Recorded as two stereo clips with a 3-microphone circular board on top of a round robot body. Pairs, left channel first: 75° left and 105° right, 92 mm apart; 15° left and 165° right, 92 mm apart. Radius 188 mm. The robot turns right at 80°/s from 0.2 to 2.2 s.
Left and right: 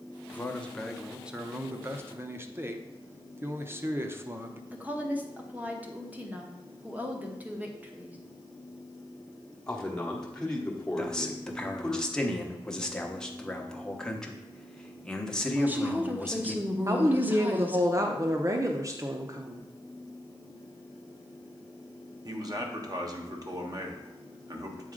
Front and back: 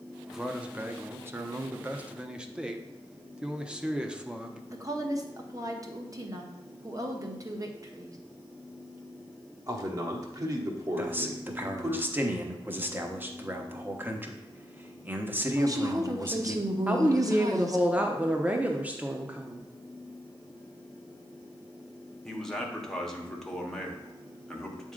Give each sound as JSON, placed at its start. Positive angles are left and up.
{"t": 0.3, "sound": "a man speaking", "azimuth_deg": 110, "distance_m": 0.9}
{"t": 4.7, "sound": "a woman speaking", "azimuth_deg": -165, "distance_m": 1.3}
{"t": 9.7, "sound": "a man speaking", "azimuth_deg": 155, "distance_m": 1.4}
{"t": 11.0, "sound": "a man speaking", "azimuth_deg": 150, "distance_m": 1.2}
{"t": 15.6, "sound": "a woman speaking", "azimuth_deg": -165, "distance_m": 1.2}
{"t": 16.9, "sound": "a woman speaking", "azimuth_deg": -105, "distance_m": 0.9}
{"t": 22.2, "sound": "a man speaking", "azimuth_deg": -70, "distance_m": 1.5}